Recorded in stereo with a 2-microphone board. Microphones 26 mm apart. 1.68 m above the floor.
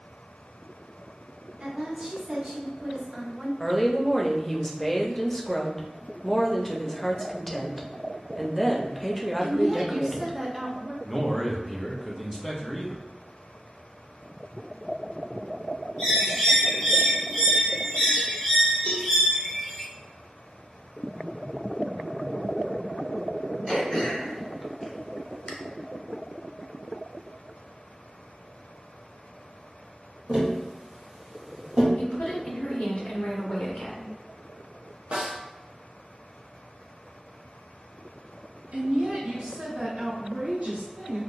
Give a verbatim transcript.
At last she said she would put us on one... Early in the morning he was bathed and scrubbed, more than to his heart's content, and then patriotically and decorated. You said that outward. Nor, it appeared, could the inspector either. He put it in her hand and ran away again. And yet you said that outrageous thing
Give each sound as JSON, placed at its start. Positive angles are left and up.
{"t": 1.6, "sound": "a woman speaking", "side_deg": -35, "distance_m": 1.4}
{"t": 3.6, "sound": "a woman speaking", "side_deg": 10, "distance_m": 0.6}
{"t": 9.4, "sound": "a woman speaking", "side_deg": -15, "distance_m": 0.7}
{"t": 11.0, "sound": "a man speaking", "side_deg": 20, "distance_m": 0.8}
{"t": 16.0, "sound": "a bird", "side_deg": 20, "distance_m": 1.0}
{"t": 18.9, "sound": "a cowbell", "side_deg": 40, "distance_m": 0.7}
{"t": 23.7, "sound": "throat clearing", "side_deg": 35, "distance_m": 0.6}
{"t": 30.3, "sound": "tapping", "side_deg": -40, "distance_m": 1.3}
{"t": 32.0, "sound": "a woman speaking", "side_deg": 55, "distance_m": 0.9}
{"t": 35.1, "sound": "a snare drum", "side_deg": -45, "distance_m": 1.0}
{"t": 38.7, "sound": "a woman speaking", "side_deg": -80, "distance_m": 1.4}